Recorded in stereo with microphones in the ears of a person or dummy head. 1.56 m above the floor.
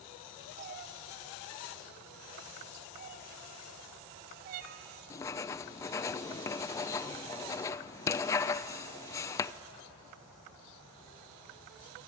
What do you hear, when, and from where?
0.6 s a cat meowing: 45° right (ahead or behind), 1.1 m
5.1 s writing: 15° left (ahead or behind), 0.6 m